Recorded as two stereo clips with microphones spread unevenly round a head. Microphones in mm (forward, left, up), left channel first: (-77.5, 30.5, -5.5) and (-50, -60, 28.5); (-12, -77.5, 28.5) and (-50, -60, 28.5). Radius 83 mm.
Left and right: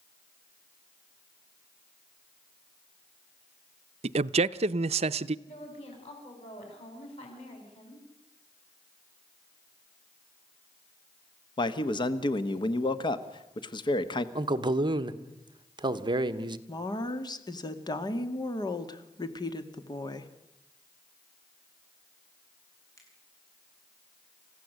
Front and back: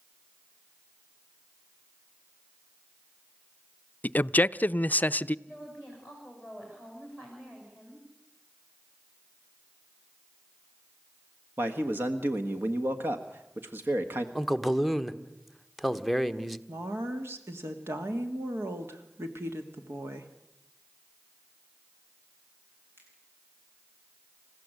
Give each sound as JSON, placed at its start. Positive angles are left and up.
{"t": 4.0, "sound": "a man speaking", "azimuth_deg": -55, "distance_m": 0.5}
{"t": 5.5, "sound": "a woman speaking", "azimuth_deg": 75, "distance_m": 6.5}
{"t": 11.6, "sound": "a man speaking", "azimuth_deg": 115, "distance_m": 1.5}
{"t": 14.3, "sound": "a man speaking", "azimuth_deg": -115, "distance_m": 1.2}
{"t": 16.7, "sound": "a woman speaking", "azimuth_deg": 140, "distance_m": 2.0}
{"t": 23.0, "sound": "a finger snap", "azimuth_deg": 165, "distance_m": 9.0}